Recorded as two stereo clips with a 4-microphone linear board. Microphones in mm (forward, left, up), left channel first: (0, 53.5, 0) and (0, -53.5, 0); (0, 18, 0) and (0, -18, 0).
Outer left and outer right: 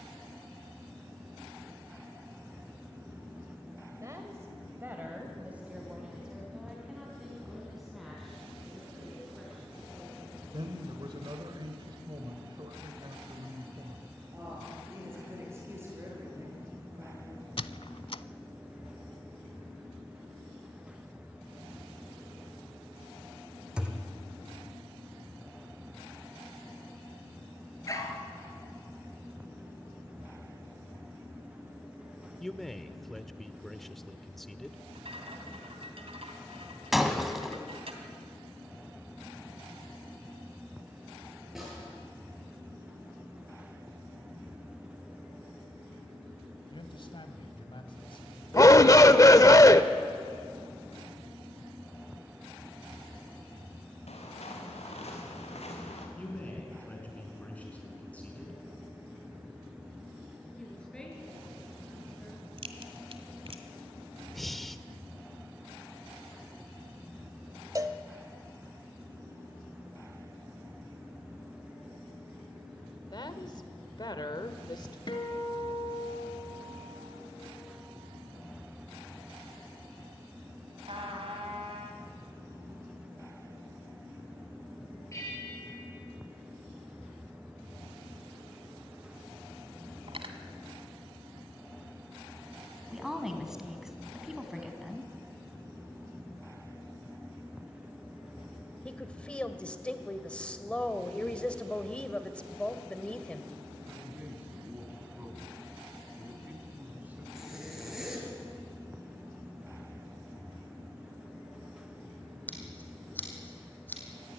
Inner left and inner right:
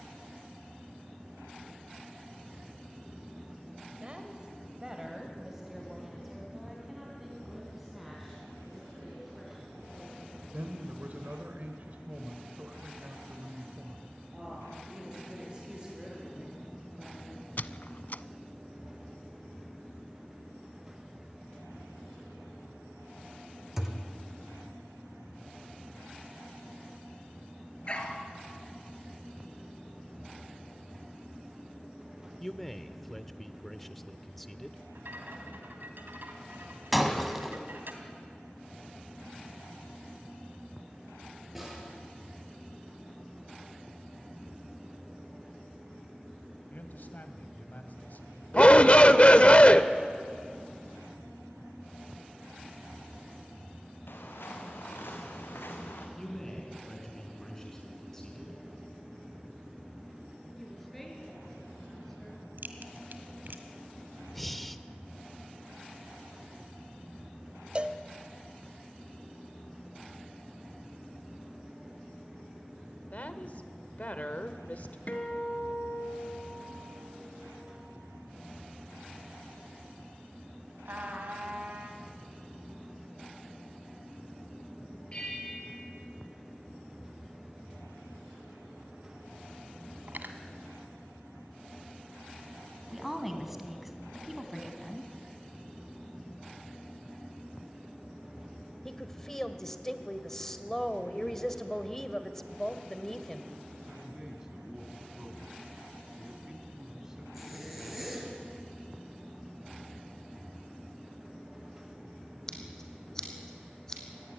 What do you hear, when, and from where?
4.0 s a woman speaking: 30° right (ahead or behind), 1.8 m; by 10.4 s 5° left (ahead or behind), 5.5 m
10.5 s a man speaking: 45° right (ahead or behind), 2 m
14.3 s a woman speaking: 25° right (ahead or behind), 9 m
17.6 s a squeak: 60° left (ahead or behind), 0.5 m
23.8 s a thud: 10° right (ahead or behind), 2.5 m
27.9 s a dog barking: 35° left (ahead or behind), 3 m
32.4 s a man speaking: centre (ahead or behind), 0.9 m
35.0 s a rattle: 70° right (ahead or behind), 3 m
36.9 s breaking glass: 5° right (ahead or behind), 2.0 m
41.5 s a snare drum: 5° right (ahead or behind), 9.5 m
46.7 s a man speaking: 55° left (ahead or behind), 2 m
48.5 s a shout: 35° left (ahead or behind), 1.1 m
54.1 s footsteps: 80° left, 5.5 m; by 56.1 s 85° left, 5.5 m
56.2 s a man speaking: 15° left (ahead or behind), 5 m
60.6 s a woman speaking: 10° left (ahead or behind), 7.5 m
62.6 s a crack: 60° right (ahead or behind), 1.8 m
64.3 s breathing: centre (ahead or behind), 0.9 m
67.8 s a cowbell: 35° right (ahead or behind), 1.2 m
73.1 s a woman speaking: 45° left (ahead or behind), 1.6 m
75.1 s a guitar: 45° left (ahead or behind), 2 m
80.8 s a trumpet: 60° right (ahead or behind), 3 m
85.1 s a bell: 30° left (ahead or behind), 9 m
90.1 s cutlery clinking: 60° right (ahead or behind), 1.8 m
92.9 s a woman speaking: 5° right (ahead or behind), 2.5 m
98.8 s a woman speaking: 10° left (ahead or behind), 1.8 m
103.9 s a man speaking: 15° right (ahead or behind), 4 m
107.3 s a zipper: 5° right (ahead or behind), 6 m
112.5 s scissors: 20° left (ahead or behind), 3.5 m